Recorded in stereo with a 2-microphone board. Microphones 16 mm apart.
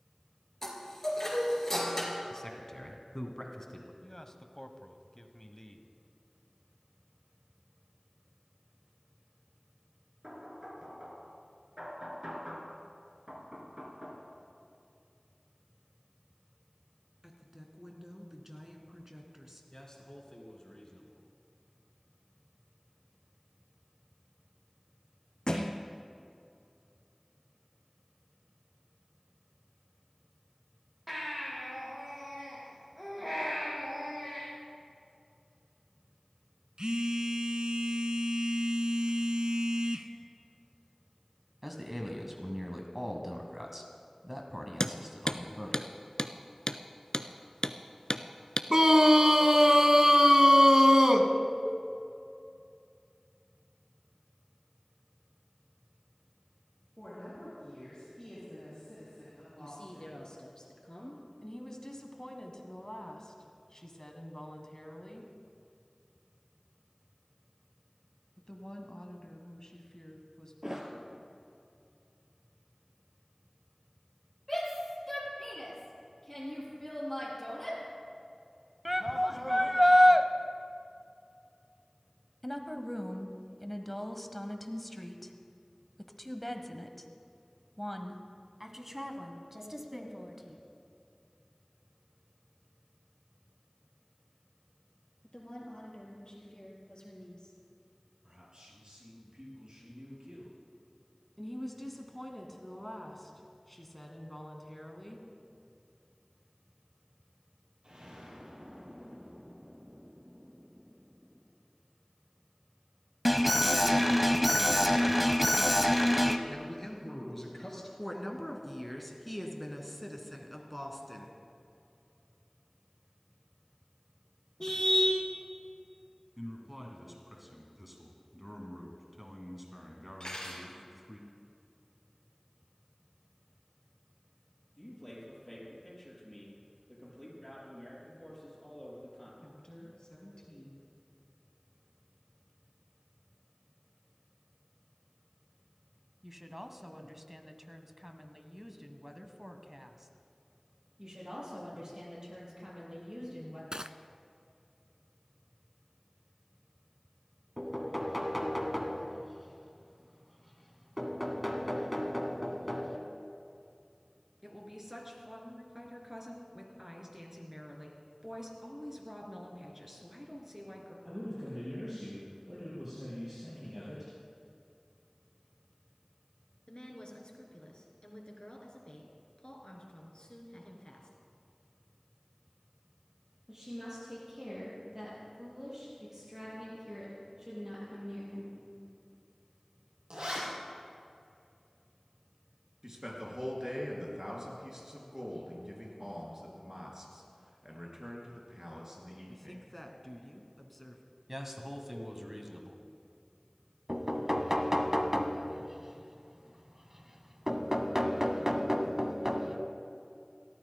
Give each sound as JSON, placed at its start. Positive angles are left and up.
{"t": 0.6, "sound": "a chime", "side_deg": 20, "distance_m": 4.5}
{"t": 2.3, "sound": "a man speaking", "side_deg": 35, "distance_m": 2.0}
{"t": 4.0, "sound": "a man speaking", "side_deg": 30, "distance_m": 1.0}
{"t": 10.2, "sound": "knocking", "side_deg": -40, "distance_m": 3.0}
{"t": 17.2, "sound": "a woman speaking", "side_deg": -30, "distance_m": 2.5}
{"t": 19.7, "sound": "a man speaking", "side_deg": 40, "distance_m": 3.5}
{"t": 25.5, "sound": "a thud", "side_deg": 55, "distance_m": 2.0}
{"t": 31.1, "sound": "a baby crying", "side_deg": -5, "distance_m": 7.0}
{"t": 36.8, "sound": "a phone buzzing", "side_deg": -65, "distance_m": 1.0}
{"t": 41.6, "sound": "a man speaking", "side_deg": -15, "distance_m": 1.5}
{"t": 44.8, "sound": "hammering", "side_deg": 60, "distance_m": 0.7}
{"t": 48.7, "sound": "a scream", "side_deg": -40, "distance_m": 1.5}
{"t": 51.6, "sound": "a cowbell", "side_deg": -80, "distance_m": 2.5}
{"t": 57.0, "sound": "a woman speaking", "side_deg": 20, "distance_m": 7.5}
{"t": 59.6, "sound": "a woman speaking", "side_deg": 50, "distance_m": 3.5}
{"t": 61.4, "sound": "a woman speaking", "side_deg": 40, "distance_m": 2.0}
{"t": 68.4, "sound": "a woman speaking", "side_deg": 45, "distance_m": 1.6}
{"t": 70.6, "sound": "a thud", "side_deg": -35, "distance_m": 2.5}
{"t": 74.5, "sound": "a shout", "side_deg": 0, "distance_m": 6.0}
{"t": 78.8, "sound": "a shout", "side_deg": -5, "distance_m": 1.0}
{"t": 82.4, "sound": "a woman speaking", "side_deg": 5, "distance_m": 1.2}
{"t": 88.6, "sound": "a woman speaking", "side_deg": -20, "distance_m": 2.0}
{"t": 95.2, "sound": "a woman speaking", "side_deg": 60, "distance_m": 5.0}
{"t": 98.2, "sound": "a man speaking", "side_deg": -60, "distance_m": 6.0}
{"t": 101.4, "sound": "a woman speaking", "side_deg": 10, "distance_m": 2.0}
{"t": 107.8, "sound": "an explosion", "side_deg": -75, "distance_m": 4.0}
{"t": 113.2, "sound": "an alarm", "side_deg": -5, "distance_m": 1.0}
{"t": 116.5, "sound": "a man speaking", "side_deg": 20, "distance_m": 4.0}
{"t": 118.0, "sound": "a woman speaking", "side_deg": 5, "distance_m": 2.0}
{"t": 124.6, "sound": "a car horn", "side_deg": 35, "distance_m": 6.5}
{"t": 126.4, "sound": "a man speaking", "side_deg": -10, "distance_m": 2.0}
{"t": 130.2, "sound": "cutlery clinking", "side_deg": 60, "distance_m": 3.5}
{"t": 134.8, "sound": "a man speaking", "side_deg": 10, "distance_m": 6.5}
{"t": 139.4, "sound": "a woman speaking", "side_deg": 60, "distance_m": 5.5}
{"t": 146.2, "sound": "a woman speaking", "side_deg": -20, "distance_m": 1.3}
{"t": 151.0, "sound": "a woman speaking", "side_deg": -45, "distance_m": 6.5}
{"t": 153.7, "sound": "crushing", "side_deg": -60, "distance_m": 0.5}
{"t": 157.6, "sound": "knocking", "side_deg": 0, "distance_m": 2.0}
{"t": 164.4, "sound": "a woman speaking", "side_deg": -25, "distance_m": 3.5}
{"t": 171.1, "sound": "a man speaking", "side_deg": -15, "distance_m": 5.5}
{"t": 176.7, "sound": "a woman speaking", "side_deg": 70, "distance_m": 3.0}
{"t": 183.5, "sound": "a woman speaking", "side_deg": -30, "distance_m": 6.0}
{"t": 190.1, "sound": "a zipper", "side_deg": -60, "distance_m": 5.0}
{"t": 192.8, "sound": "a man speaking", "side_deg": -35, "distance_m": 4.5}
{"t": 199.3, "sound": "a woman speaking", "side_deg": 5, "distance_m": 2.0}
{"t": 201.3, "sound": "a man speaking", "side_deg": -20, "distance_m": 1.9}
{"t": 203.9, "sound": "knocking", "side_deg": -30, "distance_m": 1.2}